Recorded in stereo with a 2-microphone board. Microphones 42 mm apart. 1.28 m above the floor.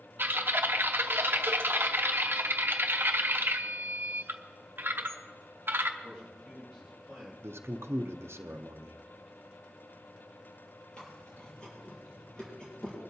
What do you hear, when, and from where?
0.2 s typing on a keyboard: 60° right (ahead or behind), 0.8 m
6.0 s a man speaking: 5° left (ahead or behind), 6.5 m
7.4 s a man speaking: 75° right (ahead or behind), 0.6 m
11.0 s chewing: 20° left (ahead or behind), 4.5 m